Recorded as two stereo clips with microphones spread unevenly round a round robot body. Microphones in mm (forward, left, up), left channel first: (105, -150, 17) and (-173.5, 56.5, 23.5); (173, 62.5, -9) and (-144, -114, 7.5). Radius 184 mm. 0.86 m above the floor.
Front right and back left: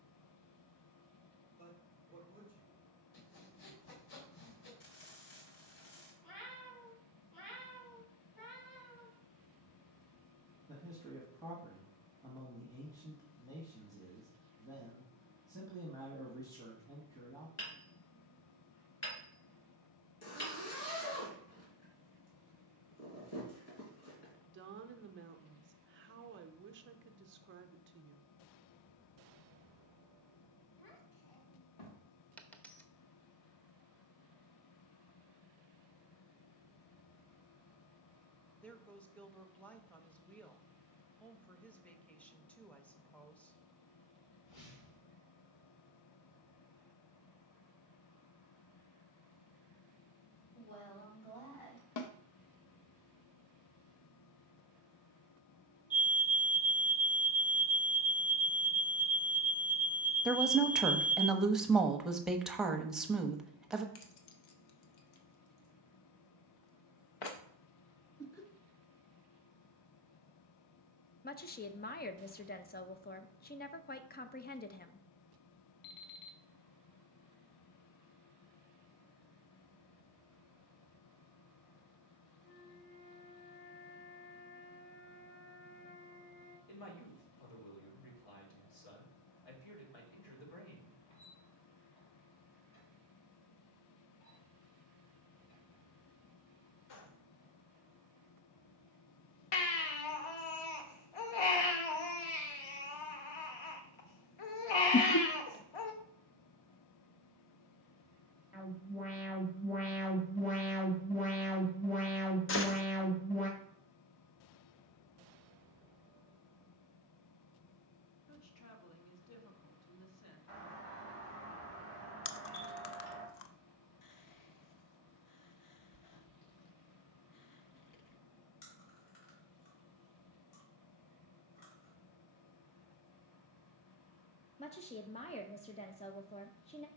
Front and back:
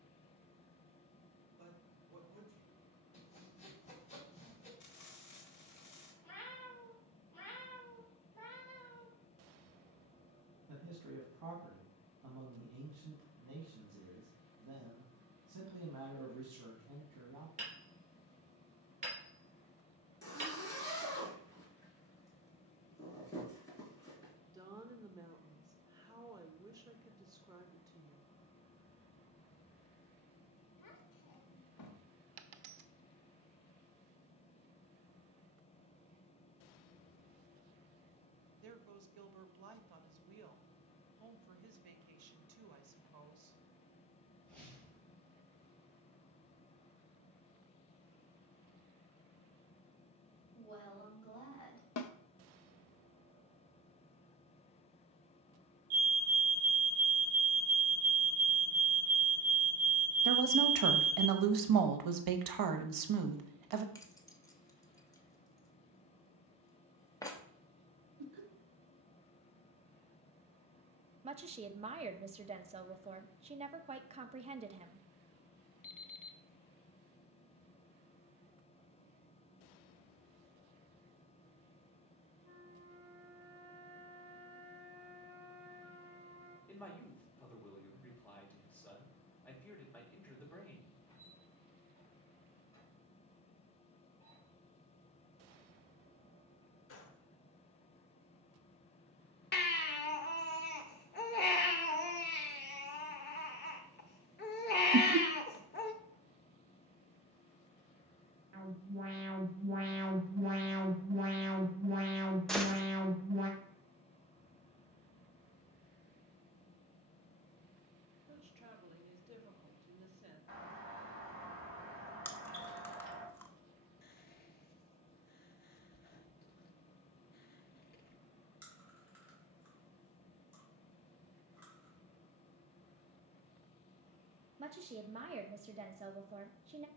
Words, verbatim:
But what would you? The history of property among the ancient nations is, then, simply a matter of research and curiosity. Dawn in the mountains. How I wish I could describe it to you. There goes Gilbert Blythe on his wheel. Home for his vacation too, I suppose. Well, I'm glad. There was no turf, and the loose mold was baked hard and smooth. Ever Much as she admired Mister Dennis Oglethorpe, she never quite comprehended him. "In my youth," Father William replied to his son, "I feared it might injure the brain." Coach traveling is difficult in the sense. Much as she admired Mister Dennis Oglethorpe, she never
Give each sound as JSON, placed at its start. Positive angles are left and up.
{"t": 1.6, "sound": "a man speaking", "azimuth_deg": -105, "distance_m": 4.0}
{"t": 3.1, "sound": "sawing", "azimuth_deg": -45, "distance_m": 3.0}
{"t": 4.8, "sound": "frying", "azimuth_deg": -15, "distance_m": 2.5}
{"t": 6.2, "sound": "a cat meowing", "azimuth_deg": -55, "distance_m": 3.5}
{"t": 10.7, "sound": "a man speaking", "azimuth_deg": -115, "distance_m": 1.6}
{"t": 17.6, "sound": "hammering", "azimuth_deg": -80, "distance_m": 3.0}
{"t": 20.2, "sound": "a zipper", "azimuth_deg": -55, "distance_m": 3.0}
{"t": 24.5, "sound": "a woman speaking", "azimuth_deg": 135, "distance_m": 0.6}
{"t": 30.8, "sound": "a child speaking", "azimuth_deg": -10, "distance_m": 1.4}
{"t": 32.4, "sound": "a dropped coin", "azimuth_deg": -120, "distance_m": 0.7}
{"t": 38.6, "sound": "a woman speaking", "azimuth_deg": -120, "distance_m": 1.0}
{"t": 44.4, "sound": "a whoosh", "azimuth_deg": -60, "distance_m": 3.5}
{"t": 50.5, "sound": "a woman speaking", "azimuth_deg": -50, "distance_m": 3.5}
{"t": 52.0, "sound": "a snare drum", "azimuth_deg": -10, "distance_m": 0.6}
{"t": 55.9, "sound": "a fire alarm", "azimuth_deg": -110, "distance_m": 2.5}
{"t": 60.2, "sound": "a woman speaking", "azimuth_deg": -125, "distance_m": 1.0}
{"t": 64.0, "sound": "keys jangling", "azimuth_deg": -50, "distance_m": 1.0}
{"t": 68.2, "sound": "laughter", "azimuth_deg": -115, "distance_m": 1.9}
{"t": 71.2, "sound": "a woman speaking", "azimuth_deg": -85, "distance_m": 0.6}
{"t": 75.8, "sound": "an alarm clock", "azimuth_deg": -15, "distance_m": 0.9}
{"t": 82.4, "sound": "a flute", "azimuth_deg": -95, "distance_m": 1.6}
{"t": 86.7, "sound": "a man speaking", "azimuth_deg": -55, "distance_m": 2.5}
{"t": 91.1, "sound": "a squeak", "azimuth_deg": -55, "distance_m": 2.5}
{"t": 96.9, "sound": "a gunshot", "azimuth_deg": -25, "distance_m": 0.9}
{"t": 99.5, "sound": "a baby crying", "azimuth_deg": -35, "distance_m": 1.0}
{"t": 104.9, "sound": "laughter", "azimuth_deg": -90, "distance_m": 0.5}
{"t": 108.5, "sound": "an alarm", "azimuth_deg": -105, "distance_m": 2.5}
{"t": 112.5, "sound": "a gunshot", "azimuth_deg": -55, "distance_m": 0.7}
{"t": 118.3, "sound": "a woman speaking", "azimuth_deg": -80, "distance_m": 1.4}
{"t": 120.5, "sound": "a doorbell", "azimuth_deg": -35, "distance_m": 3.0}
{"t": 122.2, "sound": "chewing", "azimuth_deg": -55, "distance_m": 0.5}
{"t": 124.0, "sound": "whispering", "azimuth_deg": -30, "distance_m": 0.7}
{"t": 128.6, "sound": "chewing", "azimuth_deg": -65, "distance_m": 2.5}
{"t": 134.6, "sound": "a woman speaking", "azimuth_deg": -90, "distance_m": 0.6}